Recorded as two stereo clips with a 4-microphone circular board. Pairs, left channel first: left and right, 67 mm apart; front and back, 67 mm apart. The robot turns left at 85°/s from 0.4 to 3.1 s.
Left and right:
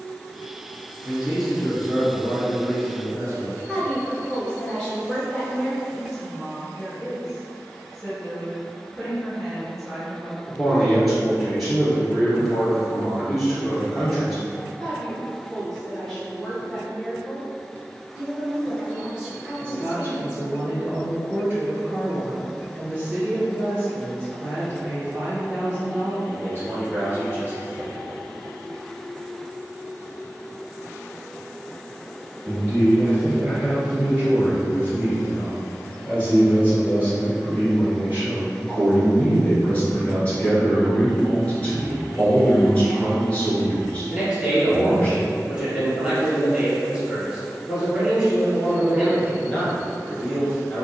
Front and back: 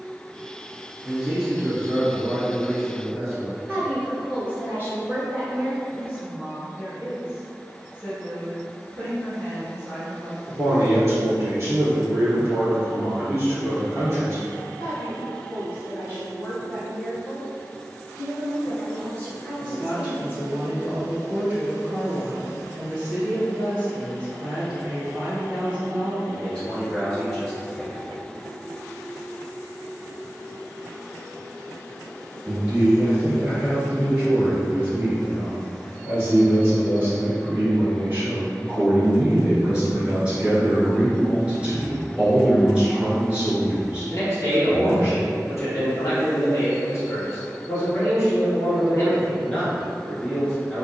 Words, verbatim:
And it's easy to observe the larger reasons for that, right? I think the quotes that actually break that narrative. Listen, Mom, there is, said Lily, putting her hand inside her microphone. Upon the exportation of the greater part of commodities to other countries. I think the quotes that actually work that miracle. Never knew what all the other The surprises Scotchman who wanted to own the portrait of Carlyle and the city of blessings had to pay five thousand dollars. And twenty for algae justification. Indeed, I think I have the majority with me, Leon. As the events of last night frequently show, accordingly, they presently got together a great multitude, all their most hardened soldiers. Next day, the horse-ship, which had been collected in the bay of Peace First, was arranged to inform the Brownie, not revealed how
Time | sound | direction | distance
1.0 | a man speaking | 130° right | 1.1 m
3.7 | a woman speaking | 160° left | 1.5 m
5.9 | a woman speaking | straight ahead | 1.8 m
10.5 | a man speaking | straight behind | 1.4 m
14.8 | a woman speaking | 10° left | 1.2 m
18.1 | a woman speaking | 30° right | 1.3 m
19.6 | a woman speaking | 125° right | 1.4 m
26.3 | a man speaking | 80° left | 1.8 m
32.5 | a man speaking | 130° right | 2.0 m
38.7 | a man speaking | 125° left | 1.3 m
44.1 | a man speaking | 25° right | 1.6 m
49.4 | a man speaking | 45° left | 1.2 m